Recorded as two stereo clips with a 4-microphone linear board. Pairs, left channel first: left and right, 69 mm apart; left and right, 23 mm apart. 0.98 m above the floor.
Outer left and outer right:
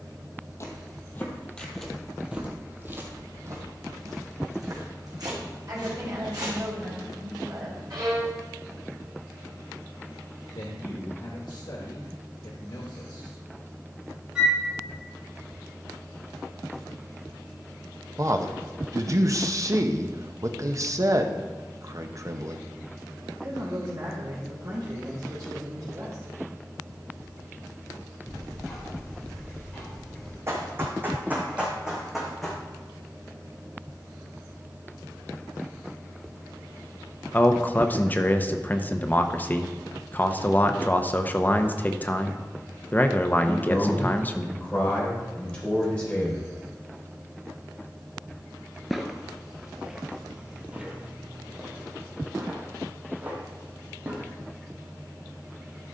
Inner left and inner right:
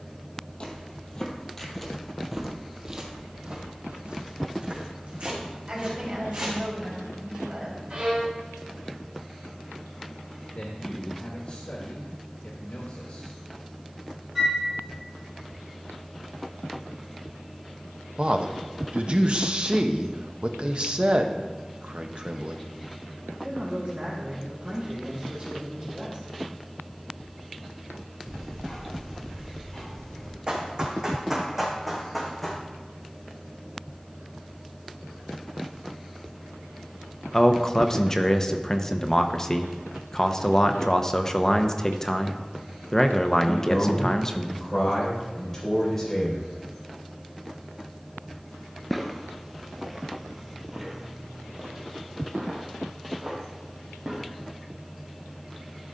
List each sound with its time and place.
0.6 s footsteps: 40° left (ahead or behind), 1.9 m; by 6.6 s 65° right (ahead or behind), 4.5 m
5.7 s a woman speaking: 55° right (ahead or behind), 4.5 m
7.9 s a violin: 55° right (ahead or behind), 4 m
10.5 s a man speaking: 70° left (ahead or behind), 1.2 m
14.3 s a flute: 10° right (ahead or behind), 4 m
18.2 s a man speaking: 45° right (ahead or behind), 0.8 m
23.4 s a man speaking: 65° right (ahead or behind), 3 m
28.3 s ticking: 15° left (ahead or behind), 3 m
30.5 s running footsteps: 40° right (ahead or behind), 2.5 m; by 32.6 s 5° left (ahead or behind), 2.5 m
37.3 s a man speaking: 25° left (ahead or behind), 0.6 m
43.5 s a man speaking: 15° left (ahead or behind), 4 m
48.9 s footsteps: centre (ahead or behind), 0.9 m; by 54.3 s 20° right (ahead or behind), 3 m